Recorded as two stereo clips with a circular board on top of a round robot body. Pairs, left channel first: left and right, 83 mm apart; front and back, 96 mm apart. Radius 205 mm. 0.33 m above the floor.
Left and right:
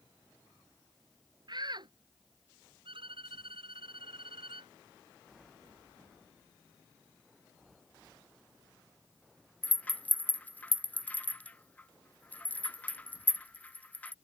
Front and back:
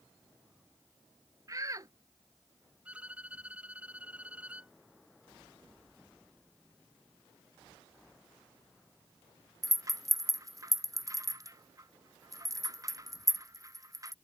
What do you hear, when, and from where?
1.5 s a shout: 125° right
2.9 s a violin: 100° right
9.6 s a rattle: 150° left